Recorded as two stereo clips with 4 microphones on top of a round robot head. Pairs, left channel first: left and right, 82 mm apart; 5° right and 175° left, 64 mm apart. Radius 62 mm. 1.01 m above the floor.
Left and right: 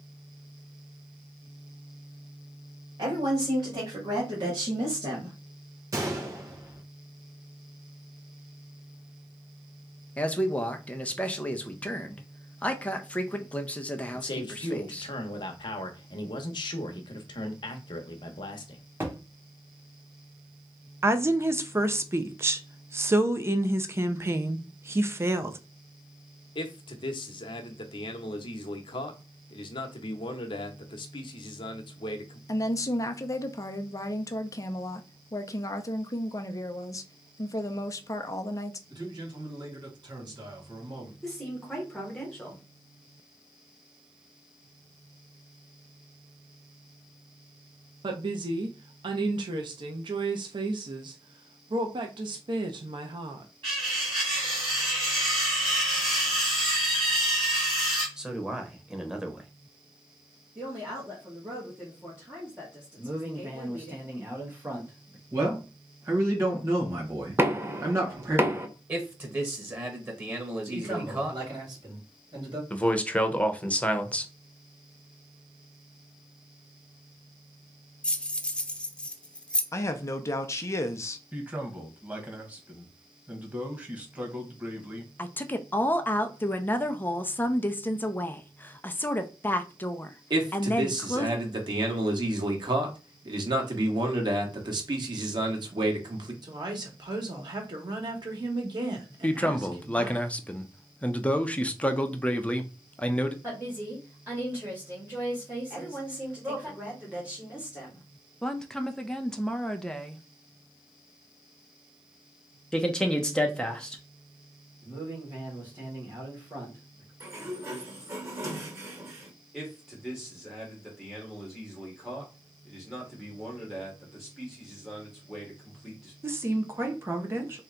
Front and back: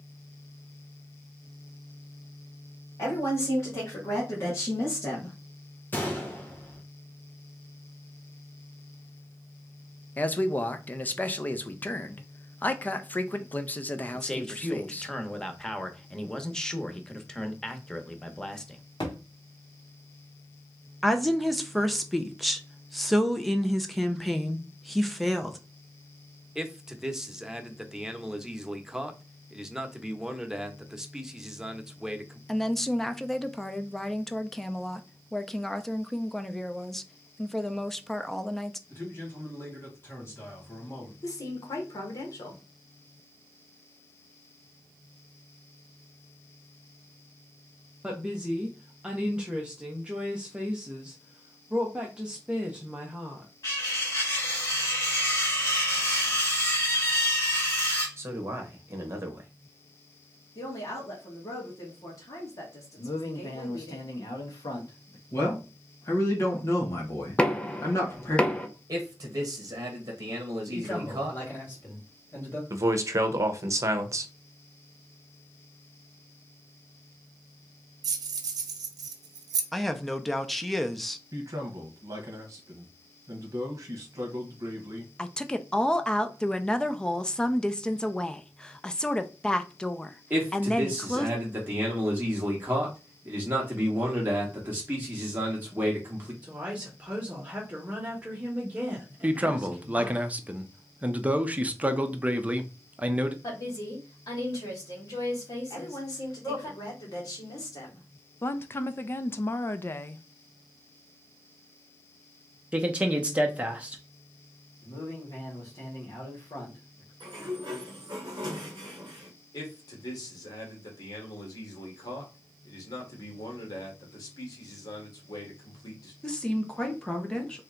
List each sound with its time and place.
3.0 s a woman speaking: 60° right, 2.5 m; by 5.3 s 50° right, 1.2 m
5.9 s a gunshot: 55° right, 1.1 m
10.2 s a man speaking: 30° left, 0.5 m
14.1 s a man speaking: 75° left, 0.9 m
19.0 s a thud: 20° right, 0.8 m
21.0 s a woman speaking: 95° right, 0.5 m
26.6 s a man speaking: 95° left, 0.8 m
32.5 s a woman speaking: 80° left, 0.6 m
38.9 s a man speaking: 60° right, 2.5 m
41.2 s a woman speaking: 5° left, 1.4 m
48.0 s a woman speaking: 105° right, 0.7 m
53.6 s cutlery clinking: 55° right, 2.5 m
58.2 s a man speaking: 165° right, 1.1 m
60.5 s a woman speaking: 20° right, 1.5 m
63.0 s a man speaking: 20° right, 1.2 m
65.3 s a man speaking: 40° right, 1.4 m
67.4 s knocking: 60° right, 0.6 m
68.9 s a man speaking: 150° right, 1.1 m
70.7 s a man speaking: 55° right, 2.5 m
72.7 s a man speaking: 160° left, 0.8 m
78.0 s keys jangling: 170° left, 0.5 m
79.7 s a man speaking: 85° left, 0.6 m
81.3 s a man speaking: 160° right, 1.1 m
85.2 s a woman speaking: 60° left, 0.5 m
90.3 s a man speaking: 115° right, 1.2 m
96.4 s a woman speaking: 110° right, 1.3 m
99.2 s a man speaking: 140° left, 0.6 m
103.4 s a woman speaking: 20° right, 2.0 m
105.7 s a woman speaking: 15° right, 1.9 m
108.4 s a woman speaking: 10° left, 0.5 m
112.7 s a man speaking: 155° left, 0.6 m
114.8 s a man speaking: 25° right, 2.0 m
117.2 s a sliding door: 140° right, 1.1 m
119.5 s a man speaking: 5° right, 1.6 m
126.2 s a woman speaking: 70° right, 0.9 m